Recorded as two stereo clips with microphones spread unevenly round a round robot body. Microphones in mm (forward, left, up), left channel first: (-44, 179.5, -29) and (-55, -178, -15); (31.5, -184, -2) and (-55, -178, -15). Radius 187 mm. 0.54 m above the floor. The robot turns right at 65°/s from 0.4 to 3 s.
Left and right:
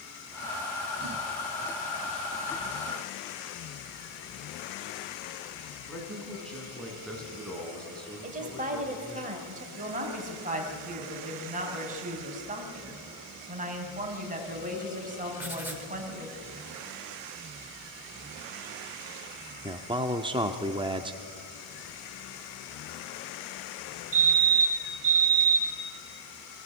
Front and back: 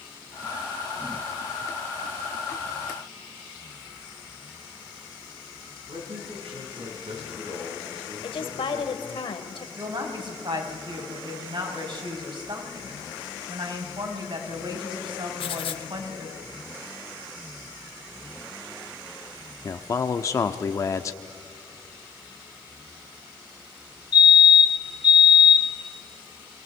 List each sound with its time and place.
5.9 s a man speaking: 175° left, 4.5 m
8.2 s a woman speaking: 20° right, 2 m
9.8 s a woman speaking: 160° right, 4 m
15.4 s writing: 5° right, 1.0 m
19.6 s a man speaking: 25° right, 0.7 m
24.1 s a fire alarm: 35° right, 4.5 m